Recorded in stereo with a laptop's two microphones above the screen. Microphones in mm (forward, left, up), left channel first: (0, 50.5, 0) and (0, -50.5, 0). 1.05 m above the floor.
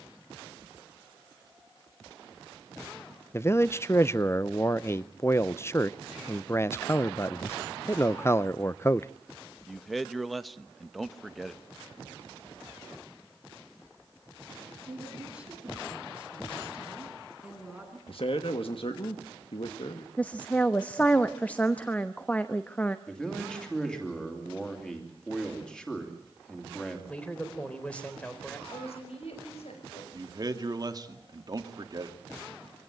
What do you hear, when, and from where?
3.3 s a man speaking: 25° left (ahead or behind), 0.5 m
9.7 s a man speaking: centre (ahead or behind), 1.1 m
14.9 s a woman speaking: 10° right (ahead or behind), 9 m
18.1 s a man speaking: 60° left (ahead or behind), 1.3 m
20.2 s a woman speaking: 15° left (ahead or behind), 1.0 m
23.1 s a man speaking: 5° left (ahead or behind), 3 m
27.1 s a man speaking: 15° left (ahead or behind), 4 m
28.7 s a woman speaking: 80° left, 5 m
30.1 s a man speaking: 40° right (ahead or behind), 2.5 m